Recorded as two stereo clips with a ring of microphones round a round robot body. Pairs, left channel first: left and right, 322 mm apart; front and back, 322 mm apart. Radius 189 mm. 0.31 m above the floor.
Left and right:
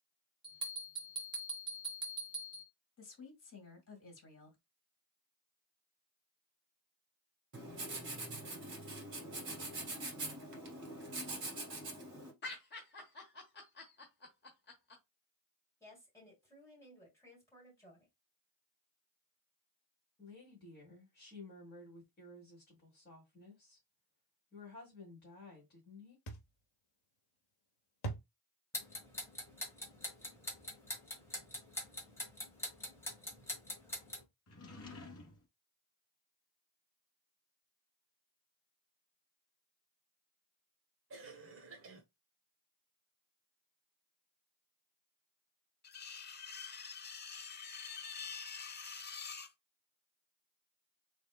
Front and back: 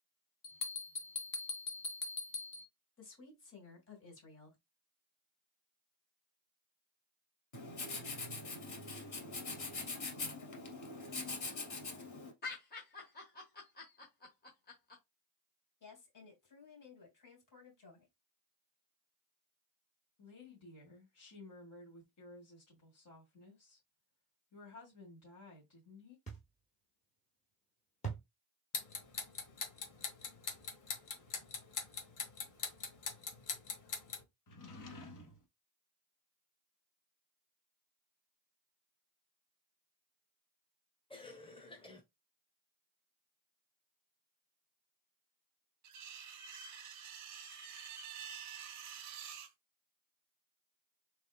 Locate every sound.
0.4 s a bell: 15° right, 1.9 m
3.0 s a woman speaking: 45° left, 2.5 m
7.5 s writing: 30° right, 2.5 m
12.4 s laughter: 50° left, 1.1 m
15.8 s a woman speaking: 10° left, 3 m
20.2 s a woman speaking: 35° left, 2.0 m
26.3 s a thud: 70° left, 1.1 m
28.7 s ticking: 10° left, 1.3 m
34.5 s a drawer: 40° left, 1.0 m
41.1 s a cough: 70° right, 1.2 m
45.8 s cutlery clinking: 150° left, 0.9 m